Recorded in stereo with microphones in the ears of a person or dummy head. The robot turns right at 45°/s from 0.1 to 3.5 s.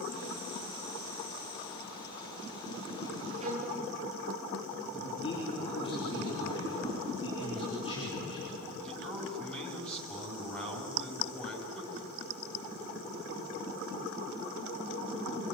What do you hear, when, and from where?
3.4 s a violin: 35° right (ahead or behind), 3 m; by 3.8 s 40° right (ahead or behind), 3 m
5.0 s a man speaking: 35° left (ahead or behind), 3.5 m
8.8 s a man speaking: 5° left (ahead or behind), 5 m